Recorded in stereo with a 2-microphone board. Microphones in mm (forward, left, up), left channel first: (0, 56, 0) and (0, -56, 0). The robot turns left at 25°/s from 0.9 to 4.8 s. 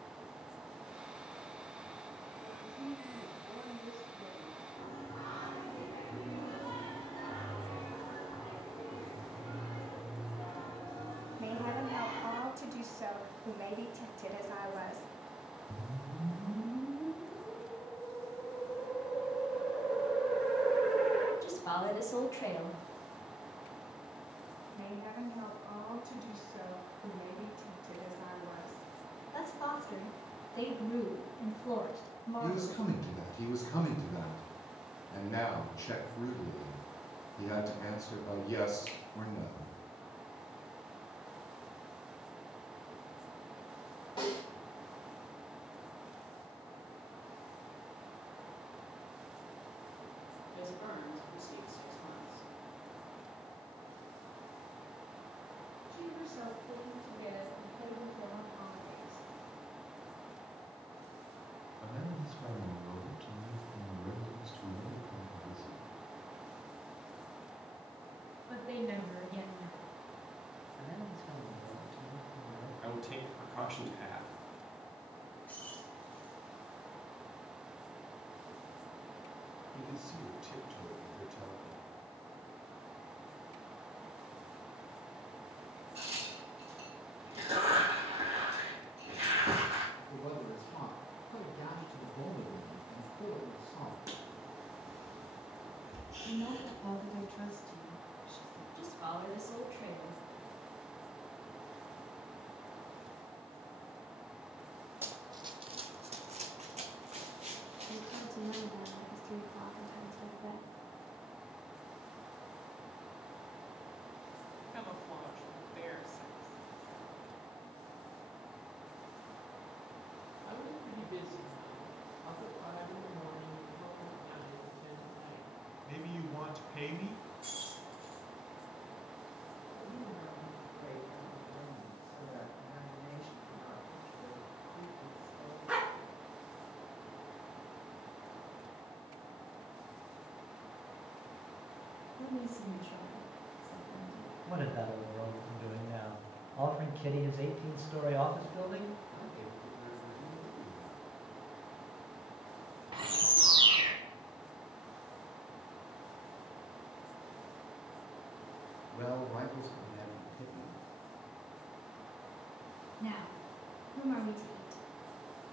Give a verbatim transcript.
May heaven help all to do so who may be tempted as I was. Just follow this old trail. May heaven help all to do so who may be tempted as I was. That's fostering. They grew and flourished. He was coming to that. He was coming to that. And now, check brutally. He had to answer a yes or no. His burns received six months. She herself put him to bed and played with him on holidays. A man of his family wanted to move from the mountains to another part of the city. But they never again met. A man of his family wanted to move from the mountains. I will take the precaution to have. He could see her tiptoeing with her telephone. The weather is hot. Cut a gash to the bone of the meat and fill it with salt. You know that how that I trust you, she said. Just follow this old trail. It's hard to know about it at three o'clock and times like that. Camouflage for bear sex. I was pretty busy now. Up at five in the morning and home at nine or ten at night. Maybe you want to pay me? But you were not much afraid when it was raining, so that imagination could not picture those creepy stories. Let me see you try, said Benedict. What had that old rogue been doing now? Offering Kitty his eighteen-story office building? I'm able to earn what you and Lily have. Well, rifles can be had for the picking. Now, whom are we to eat?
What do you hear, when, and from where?
2.4 s a woman speaking: 5° left, 3.5 m; by 4.7 s 50° right, 3.5 m
4.8 s singing: 50° left (ahead or behind), 3.5 m
11.4 s a woman speaking: 25° right (ahead or behind), 1.0 m
15.7 s a whoosh: 5° right (ahead or behind), 1.6 m
21.4 s a woman speaking: 30° left (ahead or behind), 1.3 m
24.8 s a woman speaking: 40° right (ahead or behind), 2.0 m
29.3 s a woman speaking: 35° left (ahead or behind), 1.5 m
32.4 s a man speaking: 35° left (ahead or behind), 2 m
38.9 s a finger snap: 10° left (ahead or behind), 1.2 m
44.2 s a snare drum: 45° left (ahead or behind), 2.5 m
50.5 s a woman speaking: 60° left (ahead or behind), 2.5 m
55.9 s a woman speaking: 45° right (ahead or behind), 2 m
61.8 s a man speaking: 5° right (ahead or behind), 1.6 m
68.5 s a woman speaking: 10° right (ahead or behind), 1.3 m
70.8 s a man speaking: centre (ahead or behind), 1.4 m
72.8 s a man speaking: centre (ahead or behind), 1.4 m
75.5 s keys jangling: 15° left (ahead or behind), 1.5 m
79.7 s a man speaking: 5° right (ahead or behind), 1.7 m
86.0 s a crack: 70° right (ahead or behind), 2.5 m
90.0 s a man speaking: 55° left (ahead or behind), 2 m
94.1 s writing: 30° right (ahead or behind), 2.5 m
96.2 s a woman speaking: 10° left (ahead or behind), 1.5 m
98.8 s a woman speaking: 30° right (ahead or behind), 2.5 m
105.0 s running footsteps: 20° right (ahead or behind), 0.5 m; by 108.9 s 70° right (ahead or behind), 2 m
107.9 s a woman speaking: 25° right (ahead or behind), 2 m
114.7 s a woman speaking: 5° left (ahead or behind), 1.0 m
120.5 s a woman speaking: 35° right (ahead or behind), 2.0 m
125.8 s a man speaking: 5° right (ahead or behind), 1.2 m
127.4 s keys jangling: 50° right (ahead or behind), 1.5 m
129.7 s a woman speaking: 5° right (ahead or behind), 3 m
135.7 s a dog barking: 15° right (ahead or behind), 1.2 m
142.2 s a woman speaking: 65° left (ahead or behind), 2.5 m
144.5 s a man speaking: 15° right (ahead or behind), 1.1 m
149.1 s a man speaking: 75° right (ahead or behind), 3.5 m
152.9 s a bird: 50° right (ahead or behind), 0.7 m
158.9 s a man speaking: 25° left (ahead or behind), 1.3 m
163.0 s a woman speaking: 25° left (ahead or behind), 2 m